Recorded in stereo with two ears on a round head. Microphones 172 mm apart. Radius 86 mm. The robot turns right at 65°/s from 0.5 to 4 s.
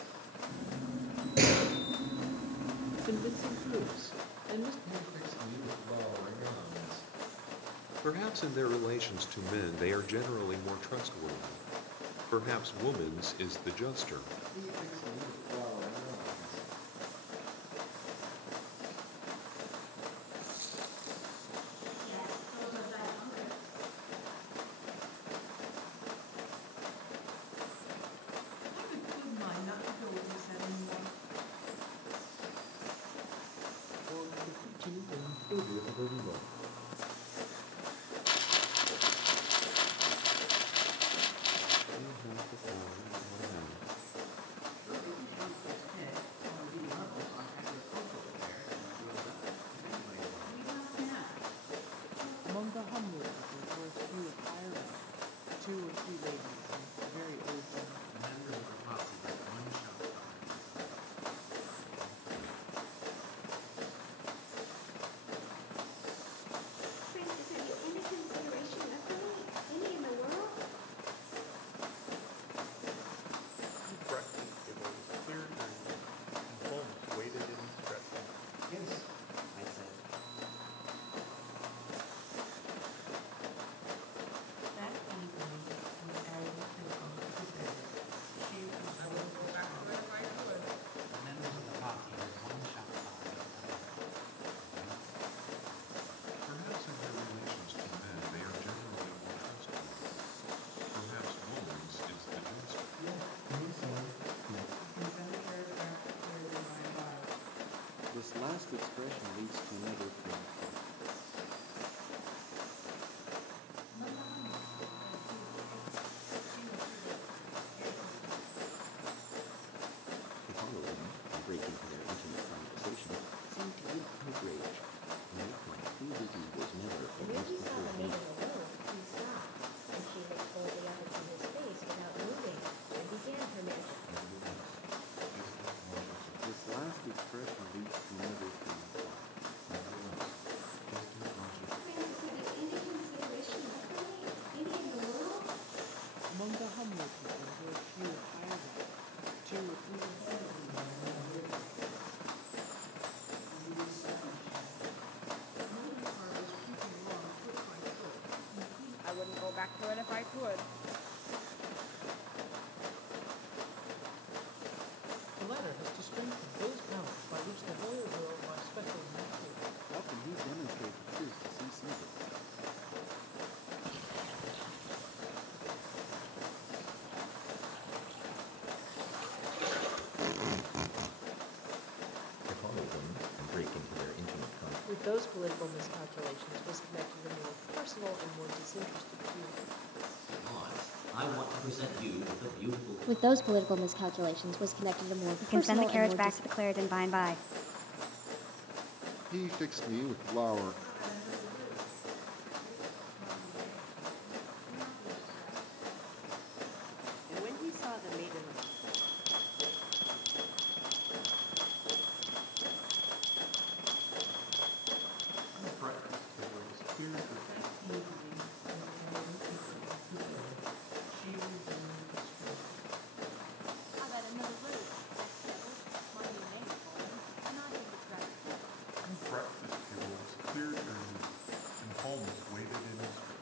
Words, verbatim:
Convincing truths. And Mister Hendricks knew borrowing lines. Perhaps in their relations to men they are generally more trustworthy. Perhaps woman's is the juster. Beatrix knew borrowing lines. Yes, those are thy hungers. I have a good mind not to go with you said anymore. Or fifty-two and thirtieth of every month. Among the Humleys were a few of higher rank, two or three ladies, and very old women. And then there was a posse with one shop behind. Francis, have you any consideration left for me? Any in the world? Breakfast, it was a clear night, and Holmes waited in his dressing room. Yes, I said. That evening, when Agnes had gone to bed, she was I would go back to it if I could. The members of the posse heard one shot fired at the house. Perhaps in their relations to men they are generally more trustworthy. Perhaps woman's is the juster. Yes, maybe so. You can send the carriage back to Clarendon by and by. This last expression leads to another train of thought. Among the Humleys were a few of higher rank, two or three ladies, very old women. To follow them and break into their intimate conversation seemed to give outrage, and yet my curiosity was never and when he saw the maiden alone, he stopped, and she looked boldly up into his face without moving, and began her magic. This last expression leads to another train of thought. Francis, have you any consideration left for me? Any in the world? Among the Humley people were a few of higher rank, two or three. The fantasies are more vivid. And you be silent, child. The motor car was creeping along foot by foot, complete. I wouldn't go back to it if I could. The latter has to strengthen those powers by which the lawyer girl by special enacted. How can he demonstrate the truth as he sees it? To follow them and break into their intimate conversation. With those political miscalculations was connected a more personal and more disinterested feeling. Because I want to present you with a beautiful... With those political miscalculations was connected a more You can send the carriage back to the Clarendon by and by. He fixed me with flour. And when he saw the maiden... At breakfast, it was clear that... That evening, when Agnes had gone to bed, she resumed the struggle. I've had another rose off Jack Shepherd. That's my new name for him, and I think it's rather cute. Our breakfast table was cleared early, and Holmes waited in his dressing room.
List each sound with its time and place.
1.4 s a door slam: 50° right (ahead or behind), 6.5 m; by 1.8 s 25° right (ahead or behind), 6.5 m
3.1 s a woman speaking: 150° left, 1.5 m; by 4.8 s 150° right, 1.5 m
4.8 s a man speaking: 65° right (ahead or behind), 3 m
8.0 s a man speaking: 55° left (ahead or behind), 1.2 m
14.5 s a man speaking: 10° right (ahead or behind), 9.5 m
20.4 s a dropped coin: 10° right (ahead or behind), 3.5 m
22.0 s a woman speaking: 80° left, 9 m
28.7 s a woman speaking: 75° left (ahead or behind), 4.5 m
34.1 s a man speaking: 25° right (ahead or behind), 1.8 m
38.2 s a rattle: 25° left (ahead or behind), 1.0 m
41.9 s a man speaking: 45° left (ahead or behind), 1.0 m
44.8 s a man speaking: 15° right (ahead or behind), 5.5 m
50.5 s a woman speaking: 55° left (ahead or behind), 6.5 m
52.5 s a woman speaking: 20° right (ahead or behind), 1.0 m
58.1 s a man speaking: 80° left, 6 m
62.3 s a gunshot: 50° left (ahead or behind), 8 m
67.1 s a woman speaking: 55° left (ahead or behind), 2 m
73.8 s a man speaking: 15° left (ahead or behind), 1.6 m
78.7 s a man speaking: 5° right (ahead or behind), 8.5 m
84.8 s a woman speaking: 10° left (ahead or behind), 4.5 m
89.0 s a woman speaking: 75° right (ahead or behind), 2.5 m
91.1 s a man speaking: 10° right (ahead or behind), 4 m
96.5 s a man speaking: 75° left (ahead or behind), 3 m
103.0 s a man speaking: 80° right, 6 m
104.8 s a woman speaking: 50° left (ahead or behind), 9 m
108.1 s a man speaking: 30° right (ahead or behind), 1.2 m
113.9 s a woman speaking: 60° left (ahead or behind), 4 m
120.5 s a man speaking: 30° left (ahead or behind), 1.2 m
127.2 s a woman speaking: 40° right (ahead or behind), 1.9 m
134.1 s a man speaking: 40° left (ahead or behind), 8 m
136.4 s a man speaking: 10° left (ahead or behind), 1.1 m
139.7 s a man speaking: 25° left (ahead or behind), 5 m
141.8 s a woman speaking: 25° right (ahead or behind), 7 m
146.3 s a woman speaking: 35° right (ahead or behind), 0.9 m
149.9 s a man speaking: 60° left (ahead or behind), 10 m
155.7 s a woman speaking: 80° right, 5.5 m
159.0 s a woman speaking: 10° left (ahead or behind), 0.6 m
165.4 s a man speaking: 25° right (ahead or behind), 1.7 m
169.9 s a man speaking: 15° left (ahead or behind), 0.9 m
173.8 s a splash: 30° right (ahead or behind), 9 m
180.0 s tape being pulled: 15° right (ahead or behind), 0.6 m
182.5 s a man speaking: 50° left (ahead or behind), 2.0 m
184.9 s a woman speaking: centre (ahead or behind), 1.6 m
190.3 s a man speaking: 5° right (ahead or behind), 5.5 m
193.1 s a woman speaking: 25° right (ahead or behind), 0.7 m
195.4 s a woman speaking: centre (ahead or behind), 0.6 m
199.3 s a man speaking: 5° right (ahead or behind), 1.0 m
200.8 s a woman speaking: 65° left (ahead or behind), 7.5 m
207.3 s a woman speaking: 10° right (ahead or behind), 1.5 m
208.6 s a bicycle bell: 25° left (ahead or behind), 4 m
215.5 s a man speaking: 20° right (ahead or behind), 3.5 m
217.5 s a woman speaking: 70° right (ahead or behind), 3.5 m
224.0 s a woman speaking: 20° right (ahead or behind), 1.2 m
229.0 s a man speaking: 20° left (ahead or behind), 3 m